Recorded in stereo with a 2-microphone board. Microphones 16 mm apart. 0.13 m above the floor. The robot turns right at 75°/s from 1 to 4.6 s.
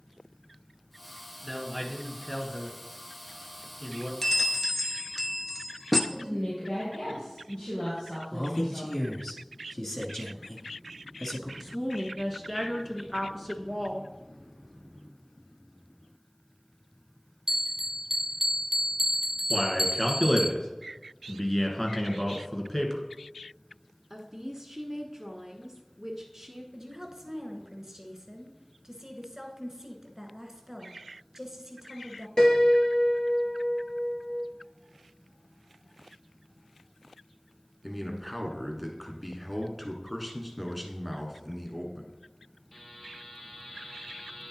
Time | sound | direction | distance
1.4 | a man speaking | centre (ahead or behind) | 1.3 m
4.2 | a bell | 40° left (ahead or behind) | 0.7 m
6.1 | a woman speaking | 60° left (ahead or behind) | 3.5 m
8.3 | a man speaking | 30° left (ahead or behind) | 1.4 m
11.6 | a woman speaking | 10° left (ahead or behind) | 1.3 m
17.5 | a bell | 30° right (ahead or behind) | 0.5 m
19.5 | a man speaking | 25° left (ahead or behind) | 1.3 m
24.1 | a woman speaking | 20° right (ahead or behind) | 1.1 m
26.7 | a woman speaking | 30° right (ahead or behind) | 1.2 m
32.4 | a piano | 50° left (ahead or behind) | 1.1 m
37.8 | a man speaking | 5° right (ahead or behind) | 1.1 m
42.7 | a buzzer | 45° left (ahead or behind) | 3.5 m